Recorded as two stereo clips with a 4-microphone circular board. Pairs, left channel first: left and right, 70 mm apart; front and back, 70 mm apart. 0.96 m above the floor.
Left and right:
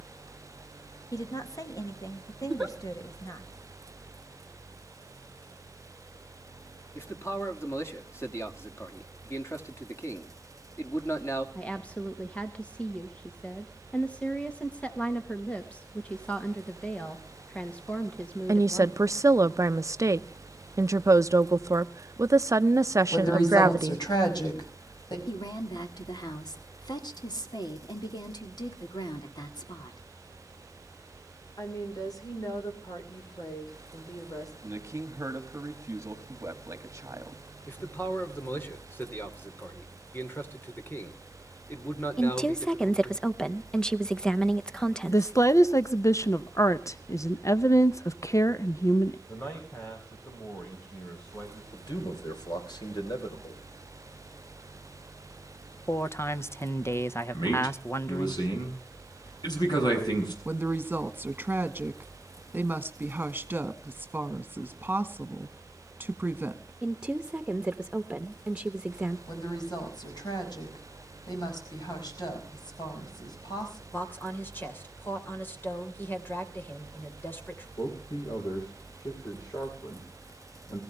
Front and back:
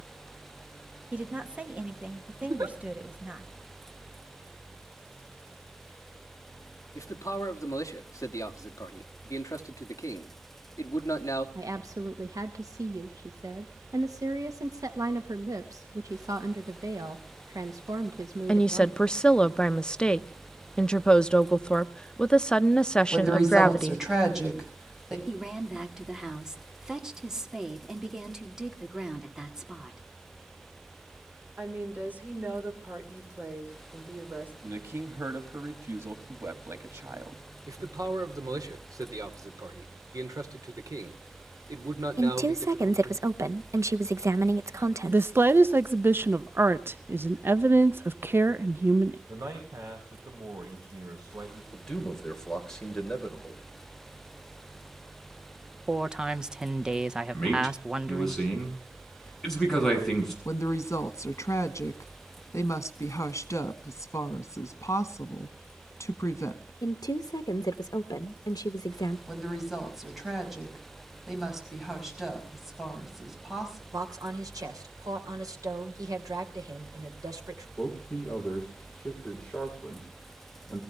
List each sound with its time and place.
1.1 s a woman speaking: 110° left, 1.7 m
2.4 s a giggle: straight behind, 2.5 m
7.0 s a man speaking: 40° left, 2 m
11.6 s a woman speaking: 160° left, 1.4 m
18.5 s a woman speaking: 75° right, 0.5 m
23.1 s a woman speaking: 95° left, 6.5 m
25.3 s a woman speaking: 100° left, 2.0 m
31.6 s a woman speaking: 115° left, 4 m
34.6 s a man speaking: 135° right, 1.9 m
37.7 s a man speaking: 145° left, 2.5 m
42.2 s a woman speaking: 165° left, 0.8 m
45.1 s a woman speaking: 125° left, 0.6 m
49.3 s a man speaking: 140° left, 5 m
51.7 s a man speaking: 85° left, 3.5 m
55.9 s a man speaking: 105° left, 0.8 m
57.3 s a man speaking: 85° left, 8 m
60.5 s a woman speaking: 30° right, 1.2 m
66.8 s a woman speaking: 15° right, 0.8 m
69.3 s a woman speaking: 95° left, 5.5 m
73.9 s a woman speaking: 150° left, 3 m
77.8 s a man speaking: 80° left, 4 m